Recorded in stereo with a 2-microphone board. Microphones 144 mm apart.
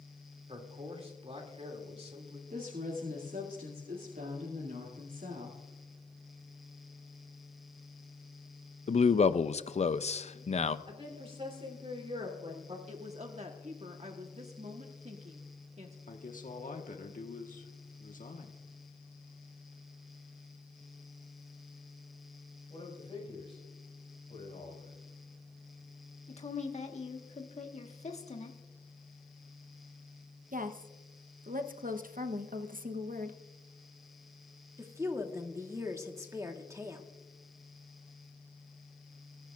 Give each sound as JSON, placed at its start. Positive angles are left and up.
{"t": 0.5, "sound": "a man speaking", "side_deg": -45, "distance_m": 2.5}
{"t": 2.5, "sound": "a woman speaking", "side_deg": -75, "distance_m": 2.5}
{"t": 8.9, "sound": "a man speaking", "side_deg": 50, "distance_m": 0.5}
{"t": 10.9, "sound": "a woman speaking", "side_deg": -40, "distance_m": 3.5}
{"t": 12.9, "sound": "a woman speaking", "side_deg": -50, "distance_m": 1.1}
{"t": 16.1, "sound": "a woman speaking", "side_deg": 65, "distance_m": 1.3}
{"t": 22.7, "sound": "a man speaking", "side_deg": 40, "distance_m": 6.5}
{"t": 26.3, "sound": "a woman speaking", "side_deg": 50, "distance_m": 1.4}
{"t": 30.5, "sound": "a woman speaking", "side_deg": -70, "distance_m": 0.9}
{"t": 34.8, "sound": "a woman speaking", "side_deg": -20, "distance_m": 1.3}